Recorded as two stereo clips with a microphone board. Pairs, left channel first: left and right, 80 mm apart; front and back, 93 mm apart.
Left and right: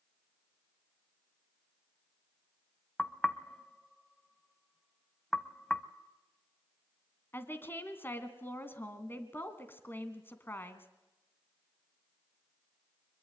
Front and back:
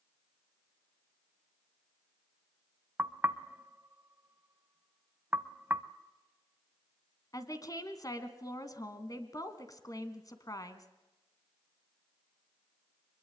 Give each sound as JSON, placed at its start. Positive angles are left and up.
{"t": 3.0, "sound": "knocking", "azimuth_deg": 155, "distance_m": 0.7}
{"t": 7.3, "sound": "a woman speaking", "azimuth_deg": 35, "distance_m": 2.0}